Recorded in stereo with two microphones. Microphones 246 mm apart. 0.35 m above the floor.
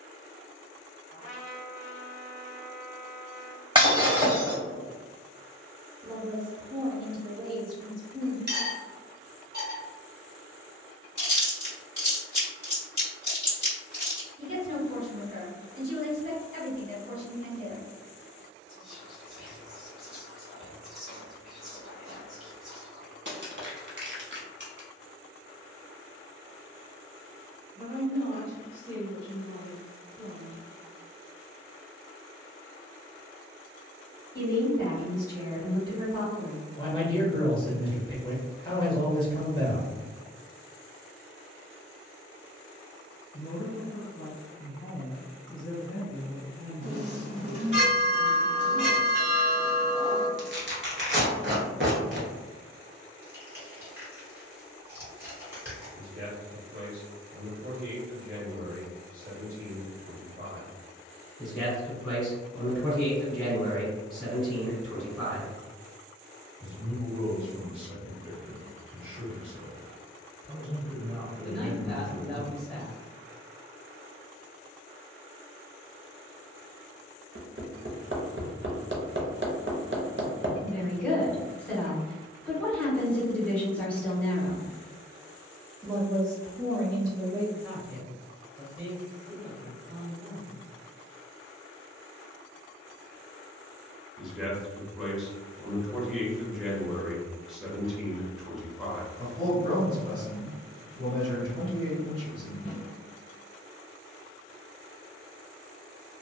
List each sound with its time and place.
1.1 s a trumpet: 30° left (ahead or behind), 1.0 m
3.8 s breaking glass: 20° right (ahead or behind), 1.3 m
6.0 s a woman speaking: 35° right (ahead or behind), 1.4 m
8.5 s cutlery clinking: 40° right (ahead or behind), 0.6 m
11.2 s chewing: 25° right (ahead or behind), 1.7 m
14.4 s a woman speaking: 25° right (ahead or behind), 1.9 m
18.7 s whispering: centre (ahead or behind), 1.6 m
23.2 s crushing: 45° right (ahead or behind), 0.8 m
27.8 s a woman speaking: 20° right (ahead or behind), 1.9 m
34.3 s a woman speaking: 15° left (ahead or behind), 1.7 m
36.8 s a man speaking: 20° left (ahead or behind), 1.0 m
43.3 s a woman speaking: 35° left (ahead or behind), 1.0 m
46.8 s a chime: 30° right (ahead or behind), 1.8 m
50.4 s tearing paper: 50° right (ahead or behind), 1.0 m
53.2 s crushing: 10° right (ahead or behind), 1.5 m
56.0 s a man speaking: 35° right (ahead or behind), 1.4 m
61.4 s a man speaking: centre (ahead or behind), 1.9 m
66.6 s a man speaking: 5° right (ahead or behind), 1.7 m
71.4 s a man speaking: 5° left (ahead or behind), 1.3 m
77.3 s hammering: 50° right (ahead or behind), 0.5 m
80.6 s a woman speaking: 5° left (ahead or behind), 0.8 m
85.8 s a woman speaking: 15° right (ahead or behind), 0.9 m
87.5 s a man speaking: 10° right (ahead or behind), 1.7 m
94.2 s a man speaking: centre (ahead or behind), 0.9 m
99.2 s a man speaking: 20° left (ahead or behind), 1.9 m
102.7 s a snare drum: 30° left (ahead or behind), 1.0 m